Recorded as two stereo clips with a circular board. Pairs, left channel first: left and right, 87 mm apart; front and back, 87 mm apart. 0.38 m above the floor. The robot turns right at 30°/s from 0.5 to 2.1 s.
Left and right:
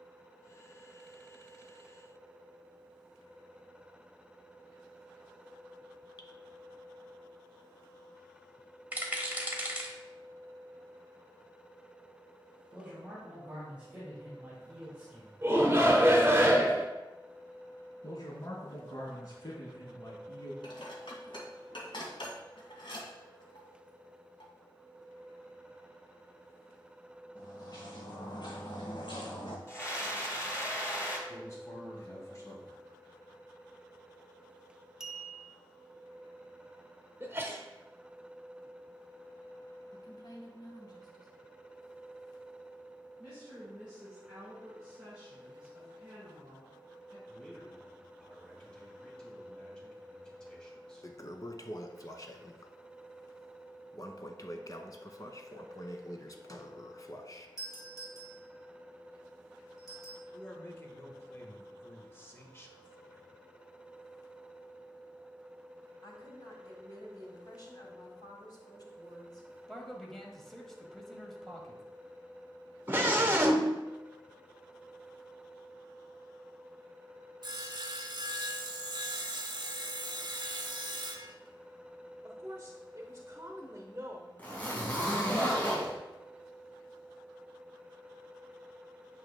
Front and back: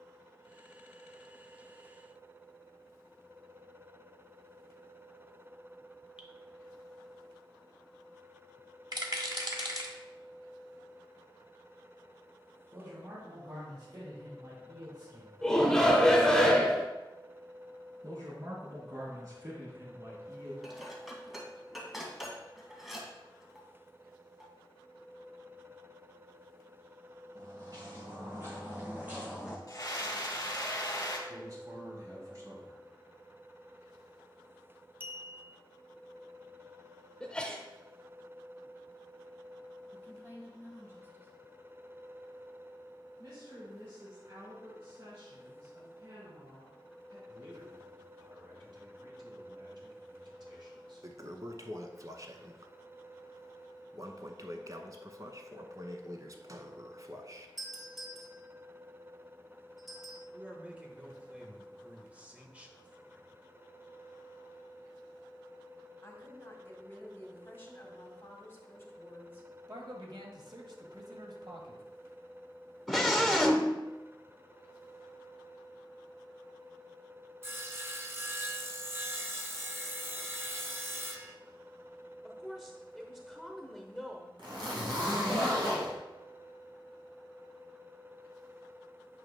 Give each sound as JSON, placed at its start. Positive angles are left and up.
{"t": 6.2, "sound": "dripping", "azimuth_deg": 105, "distance_m": 0.8}
{"t": 8.9, "sound": "a rattle", "azimuth_deg": -155, "distance_m": 1.3}
{"t": 12.7, "sound": "a man speaking", "azimuth_deg": -165, "distance_m": 2.5}
{"t": 15.4, "sound": "a shout", "azimuth_deg": -75, "distance_m": 1.4}
{"t": 18.0, "sound": "a man speaking", "azimuth_deg": 135, "distance_m": 4.0}
{"t": 20.6, "sound": "dishes clattering", "azimuth_deg": 90, "distance_m": 1.8}
{"t": 27.4, "sound": "footsteps", "azimuth_deg": 135, "distance_m": 3.0}
{"t": 29.7, "sound": "a scream", "azimuth_deg": 45, "distance_m": 2.0}
{"t": 31.3, "sound": "a man speaking", "azimuth_deg": 140, "distance_m": 3.0}
{"t": 35.0, "sound": "a clink", "azimuth_deg": -170, "distance_m": 0.8}
{"t": 37.2, "sound": "a sneeze", "azimuth_deg": -70, "distance_m": 1.1}
{"t": 39.9, "sound": "a woman speaking", "azimuth_deg": 120, "distance_m": 2.5}
{"t": 43.2, "sound": "a woman speaking", "azimuth_deg": -165, "distance_m": 4.0}
{"t": 47.3, "sound": "a man speaking", "azimuth_deg": 170, "distance_m": 3.0}
{"t": 51.0, "sound": "a toilet flushing", "azimuth_deg": 135, "distance_m": 0.7}
{"t": 57.6, "sound": "a doorbell", "azimuth_deg": 90, "distance_m": 2.5}
{"t": 60.3, "sound": "a man speaking", "azimuth_deg": 120, "distance_m": 1.2}
{"t": 66.0, "sound": "a woman speaking", "azimuth_deg": 60, "distance_m": 1.9}
{"t": 69.7, "sound": "a man speaking", "azimuth_deg": 175, "distance_m": 1.7}
{"t": 72.9, "sound": "a scream", "azimuth_deg": -100, "distance_m": 1.0}
{"t": 77.4, "sound": "sawing", "azimuth_deg": -120, "distance_m": 0.7}
{"t": 82.2, "sound": "a woman speaking", "azimuth_deg": -95, "distance_m": 0.9}
{"t": 84.4, "sound": "a zipper", "azimuth_deg": 160, "distance_m": 3.0}